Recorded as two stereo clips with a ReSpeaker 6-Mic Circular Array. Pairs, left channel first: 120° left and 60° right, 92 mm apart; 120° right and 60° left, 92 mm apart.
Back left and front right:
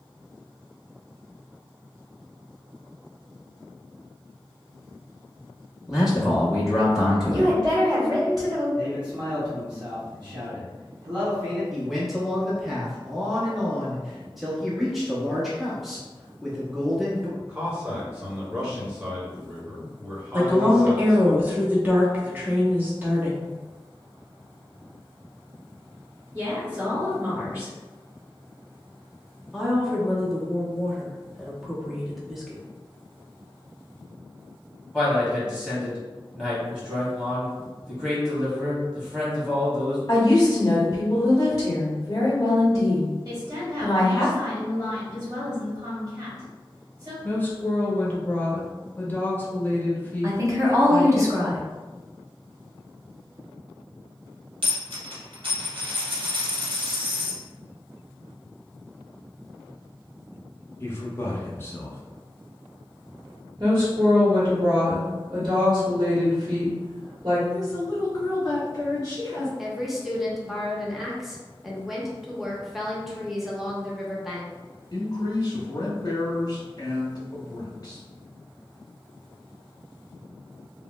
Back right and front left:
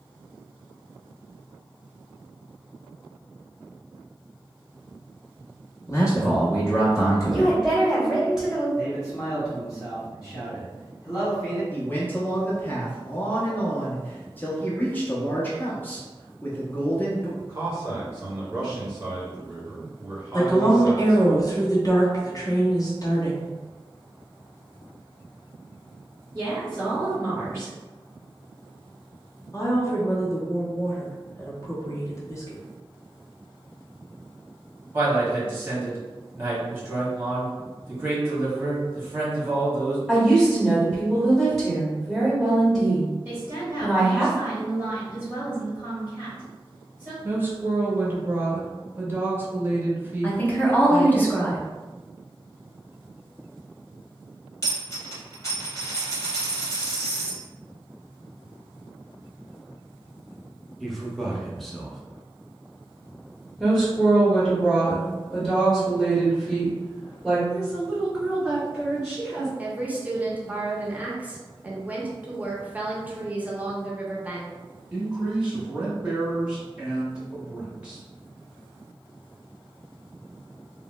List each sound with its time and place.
5.9 s a man speaking: 145° right, 0.6 m
7.3 s a woman speaking: 25° right, 1.7 m
8.8 s a man speaking: 80° right, 1.6 m
11.7 s a man speaking: 150° right, 0.6 m
17.4 s a man speaking: straight ahead, 1.7 m
20.3 s a woman speaking: 120° right, 0.9 m
26.3 s a woman speaking: 5° left, 1.9 m
29.5 s a woman speaking: 150° right, 0.7 m
34.9 s a man speaking: 15° left, 1.2 m
40.1 s a woman speaking: 145° left, 0.9 m
43.2 s a woman speaking: 10° right, 1.7 m
47.2 s a woman speaking: 85° left, 0.6 m
50.2 s a woman speaking: 70° right, 0.8 m
54.6 s a dropped coin: 65° right, 1.5 m
60.8 s a man speaking: 155° left, 0.7 m
63.6 s a woman speaking: 40° right, 1.8 m
67.5 s a woman speaking: 135° left, 1.3 m
69.6 s a woman speaking: 25° left, 0.6 m
74.9 s a man speaking: 135° left, 0.7 m